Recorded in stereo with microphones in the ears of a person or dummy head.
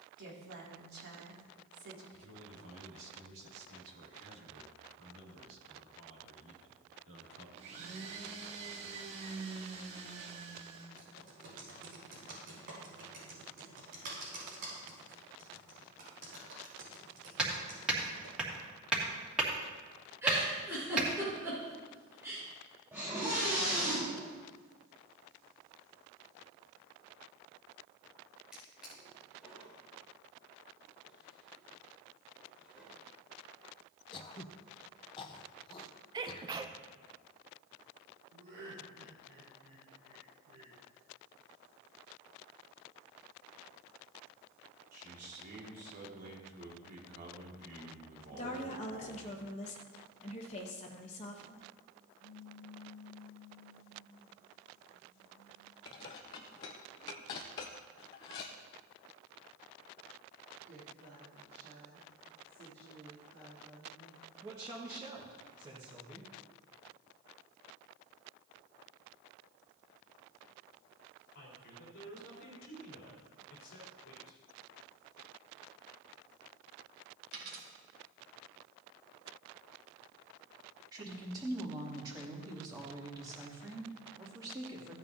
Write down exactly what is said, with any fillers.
Dear flapping child, said you. If you want to find any stores that sneaks for a casual, numbers and quality, not a couple. Daria Alexandrovna listened, and her face suddenly softened. What shall we shout? Said Sylvie. I feel that there is nothing to be done, except wait. Should he continue along the trail he was already deciphering, or forsake it for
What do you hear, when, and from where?
0.2 s a woman speaking: 70° right (ahead or behind), 3 m
2.1 s a man speaking: 85° right, 2.5 m
7.6 s a blender: 40° right (ahead or behind), 1.3 m
11.0 s typing on a keyboard: 60° right (ahead or behind), 5 m
17.4 s hammering: 5° right (ahead or behind), 2.5 m
20.2 s a giggle: 15° right (ahead or behind), 5 m
22.9 s a scream: 15° right (ahead or behind), 4 m
28.5 s a drawer: 5° right (ahead or behind), 3.5 m
34.1 s throat clearing: 30° left (ahead or behind), 0.8 m
36.1 s a sneeze: 25° right (ahead or behind), 0.9 m
38.3 s laughter: 75° right (ahead or behind), 4.5 m
44.9 s a man speaking: 55° right (ahead or behind), 2.5 m
48.3 s a woman speaking: 40° left (ahead or behind), 1.1 m
52.2 s a pop: 35° left (ahead or behind), 0.6 m
55.9 s dishes clattering: 20° left (ahead or behind), 0.6 m
60.6 s a woman speaking: 60° right (ahead or behind), 4 m
64.4 s a man speaking: 20° right (ahead or behind), 1.8 m
71.3 s a woman speaking: 55° left (ahead or behind), 4 m
77.3 s a dropped coin: 60° right (ahead or behind), 3 m
80.9 s a woman speaking: 20° right (ahead or behind), 3 m